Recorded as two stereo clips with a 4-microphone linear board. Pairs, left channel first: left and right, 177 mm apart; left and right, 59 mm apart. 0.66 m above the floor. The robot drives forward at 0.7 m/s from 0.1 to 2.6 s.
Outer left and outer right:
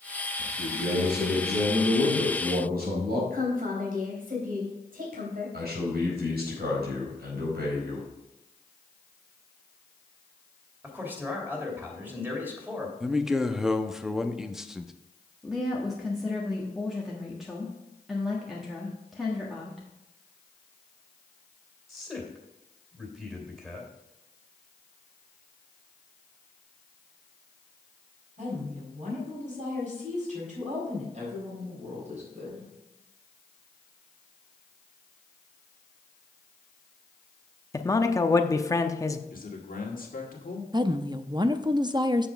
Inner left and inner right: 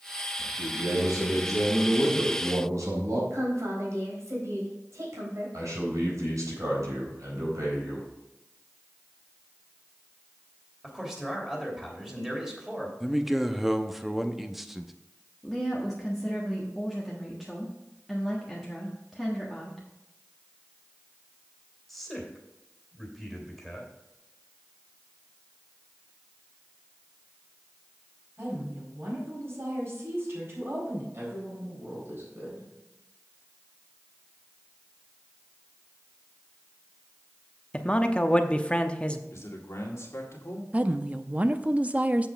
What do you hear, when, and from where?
0.4 s a man speaking: 80° right, 5 m; by 3.2 s 70° right (ahead or behind), 5.5 m
3.3 s a woman speaking: 60° right (ahead or behind), 3.5 m
5.5 s a man speaking: 75° right (ahead or behind), 4 m
10.8 s a man speaking: 10° right (ahead or behind), 2.5 m
13.0 s a man speaking: 5° right (ahead or behind), 0.7 m
15.4 s a woman speaking: centre (ahead or behind), 1.3 m
21.9 s a man speaking: centre (ahead or behind), 2.5 m
28.4 s a woman speaking: 45° right (ahead or behind), 4.5 m
31.1 s a woman speaking: 45° right (ahead or behind), 4 m
37.7 s a man speaking: 20° left (ahead or behind), 0.7 m
39.3 s a man speaking: 55° left (ahead or behind), 1.9 m
40.7 s a woman speaking: 25° right (ahead or behind), 0.5 m